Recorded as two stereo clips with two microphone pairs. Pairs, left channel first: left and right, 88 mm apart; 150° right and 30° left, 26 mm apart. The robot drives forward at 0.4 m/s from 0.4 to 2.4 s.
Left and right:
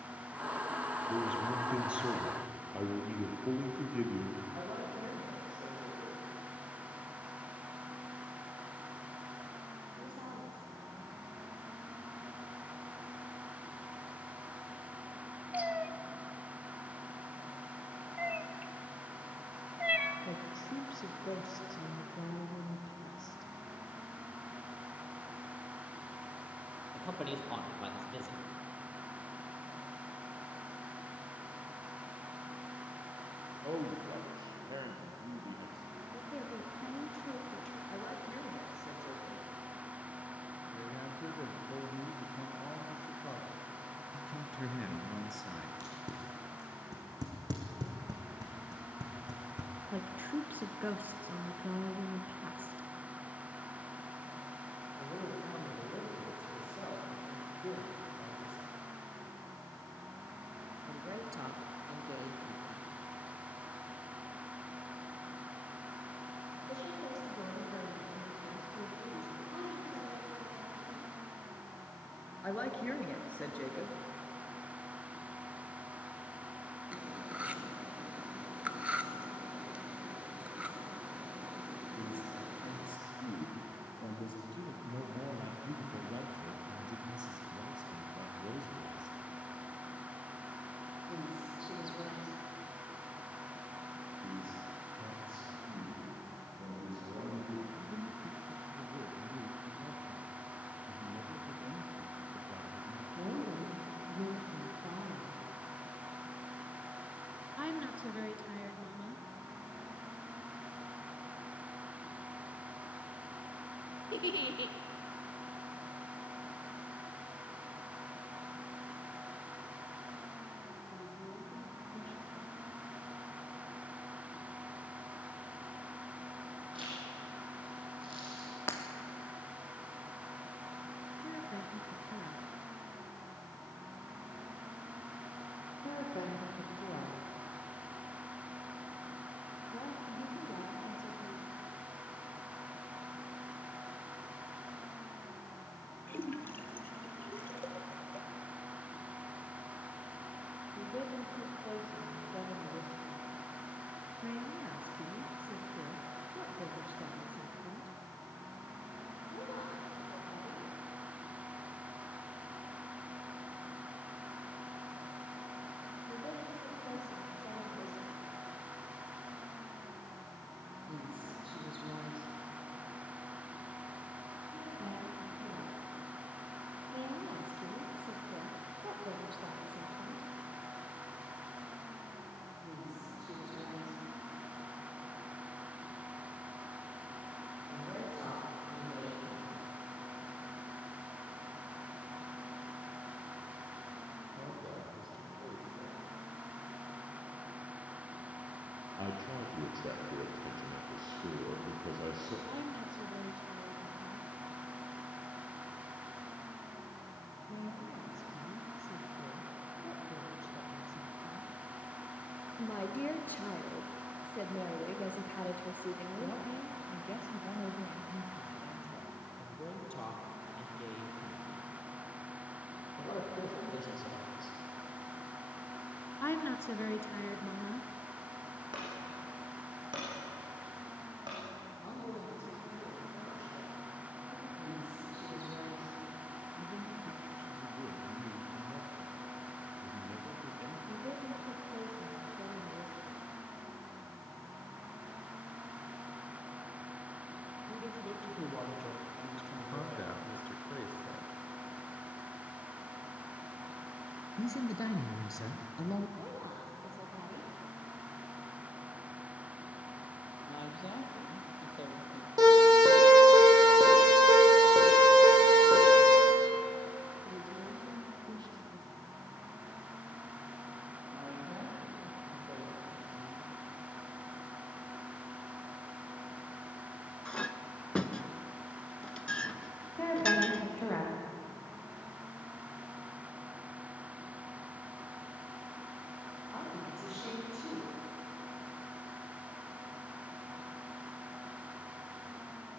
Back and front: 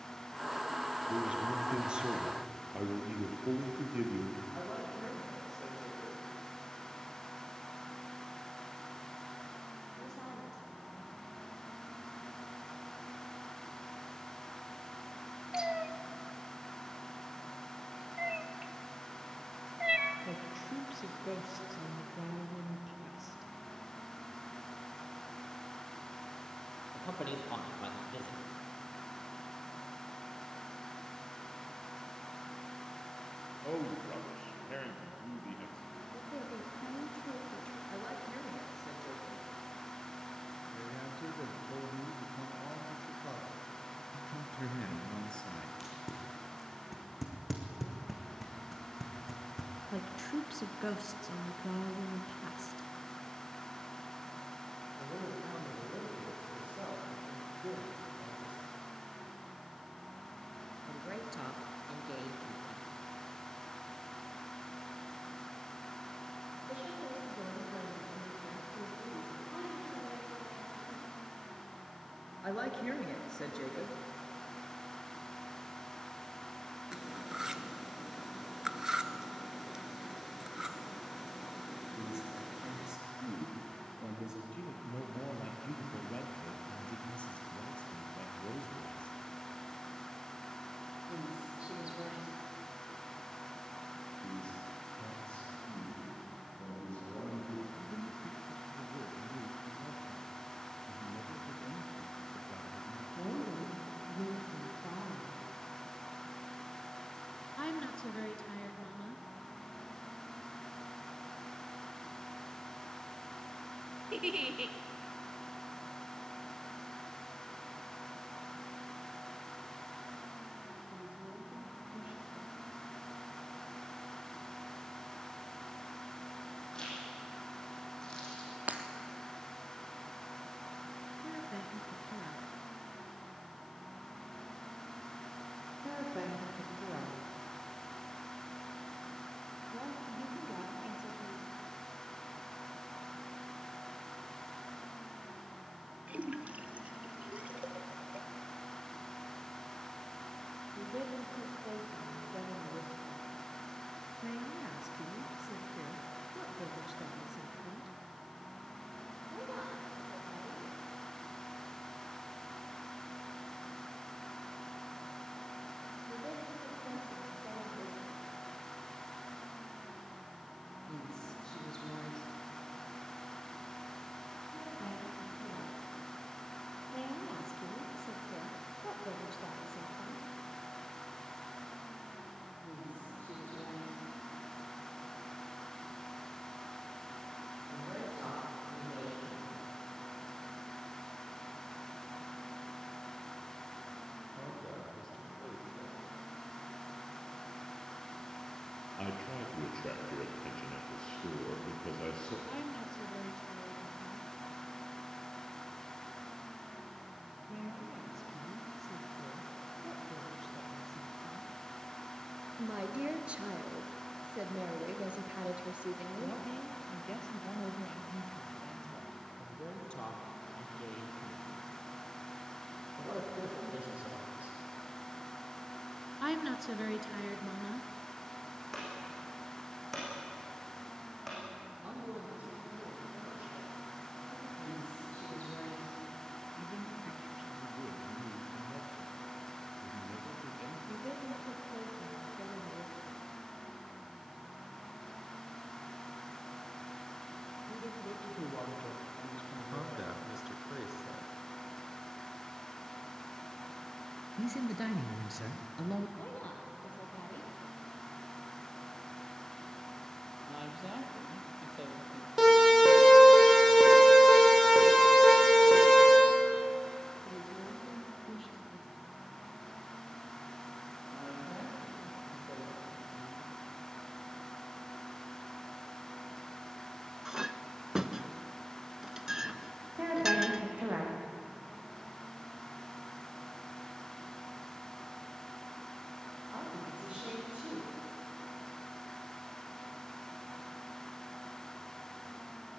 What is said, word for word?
Deus não pensou ao ouvir o ponto pedir. Agora também não, você entendeu? Like troops of ghosts on the Gallian past. The company is haunted by his business. Oh, rubbish. Harrington really has... What were they trying to achieve? I like hearing it, said Jacob. They answered and told me to come on to Chicago. He tucked her head on one side. Like troops of ghosts on the Darwin past. The little town of Olympia to the south became dim by distance. And bright talk and gay camping. The ship closed the door behind them and returned to its ease. I like hearing it, said Jacob. His attempts skewed when his appeared no more like beautiful Redford than did Missus Graston like Rose Graston. Yes, she was right. His attempts skewed when his warm youth... Even the creatures of the wood knew and loved him. And he never heard anything of the guy he met. Whoa, you're from far. I'm not so very tired, Mama. He was walking cautiously. Sarah Fenton picked her up. Sarah Fenton picked her up. Well, here we are, answered he. He bit her cheek closer and said in a whisper, May I ask you, said Pyrrha, what village that is in front? Why not? Said Hetty. He bit her cheek closer and said in a whisper, Yes, she was right. Sarah Fenton picked her up. May I ask you, said Pyrrha, what village that is in front? Yes, she was right. And right talk and gay camping. Conrad was very pleasant. I tried to attract her attention at the store because I said... I'm not so very tired, Mama. May I ask you, said Pyrrha, what village that is in front? My dear child, said Merriwig as he patted her soothingly. Well, Anne, I guess I've run over on Yukon, that's all. And very talk and gay camping. And what a fearful business it was. I'm not so very tired, Mama. I'm willing to take you on our ship. Yes, she was right. Even the creatures of the wood knew and loved him. And he never heard anything. He bit her cheek closer and said in a whisper, He was looking for water and was trying to find out, Mister Trace said. He's in the dining room, sir, alone. Why not? Said Patty. Not exactly, he said with contempt. He was walking cautiously. Not exactly, he said with concern. Sarah Fenton picked her up. I think it's a shame too.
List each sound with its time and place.
1.1 s a man speaking: 15° right, 3.5 m
4.5 s a woman speaking: 60° right, 6.5 m
10.0 s a woman speaking: 75° right, 4.5 m
15.5 s a cat meowing: 25° right, 0.8 m
20.2 s a woman speaking: 115° left, 2.5 m
26.9 s a man speaking: 175° right, 3 m
33.6 s a man speaking: 90° right, 2.5 m
36.1 s a woman speaking: 170° left, 2.5 m
37.9 s a woman speaking: 125° left, 2 m
40.7 s a man speaking: 140° left, 2.0 m
44.1 s a man speaking: 175° right, 1.9 m
45.8 s tape being pulled: 50° right, 3 m
49.9 s a woman speaking: 65° right, 1.1 m
55.0 s a man speaking: 25° left, 6.5 m
60.9 s a woman speaking: 60° right, 1.9 m
66.7 s a woman speaking: 50° left, 7 m
69.5 s a woman speaking: 75° right, 5 m
72.4 s a woman speaking: 155° left, 1.8 m
76.9 s cutlery clinking: 25° right, 1.0 m
82.0 s a man speaking: 95° left, 6 m
84.5 s a man speaking: 110° right, 3 m
91.1 s a woman speaking: 10° right, 5 m
94.2 s a man speaking: 95° right, 6.5 m
97.8 s a man speaking: 115° right, 1.5 m
103.2 s a woman speaking: 75° right, 3.5 m
107.6 s a woman speaking: 145° right, 1.5 m
114.1 s a giggle: 90° left, 1.0 m
120.9 s a woman speaking: 20° left, 2.5 m
126.8 s a zipper: 85° right, 6.5 m
128.7 s breaking glass: 30° left, 1.6 m
131.2 s a woman speaking: 110° left, 1.2 m
135.8 s a woman speaking: 100° left, 4 m
139.7 s a woman speaking: 80° left, 3.5 m
146.1 s a splash: 25° left, 0.8 m
150.8 s a woman speaking: 15° left, 3 m
154.2 s a woman speaking: 30° right, 1.9 m
159.3 s a woman speaking: 75° left, 6.5 m
166.1 s a woman speaking: 50° left, 6 m
170.9 s a woman speaking: 80° right, 5 m
174.5 s a woman speaking: 145° right, 7.5 m
176.9 s a woman speaking: 75° right, 3 m
182.6 s a woman speaking: 135° right, 5 m
187.7 s a woman speaking: 5° right, 8 m
194.2 s a man speaking: 80° right, 4 m
199.0 s a man speaking: 90° right, 2.0 m
202.5 s a woman speaking: 80° right, 2 m
207.5 s a woman speaking: 130° left, 3.5 m
212.6 s a woman speaking: 25° left, 1.7 m
216.2 s a woman speaking: 150° left, 2.5 m
219.4 s a woman speaking: 165° left, 3.5 m
223.0 s a man speaking: 60° left, 6 m
226.2 s a woman speaking: 105° left, 1.3 m
228.7 s a clunk: 65° right, 7 m
231.8 s a woman speaking: 30° left, 5 m
234.6 s a woman speaking: 130° right, 9.5 m
236.6 s a man speaking: 30° right, 3 m
240.9 s a woman speaking: 40° right, 2.5 m
247.7 s a woman speaking: straight behind, 3.5 m
249.6 s a man speaking: 65° left, 1.3 m
254.4 s a man speaking: 120° left, 1.7 m
256.2 s a woman speaking: 150° right, 3.5 m
260.5 s a woman speaking: 110° left, 3 m
262.4 s a siren: 45° right, 6.5 m; by 266.2 s 60° right, 9.5 m
267.2 s a woman speaking: 60° right, 3 m
271.1 s a woman speaking: 45° right, 5 m
277.2 s a clink: 25° left, 0.7 m
280.0 s a woman speaking: 20° left, 6.5 m
286.5 s a woman speaking: 5° right, 8 m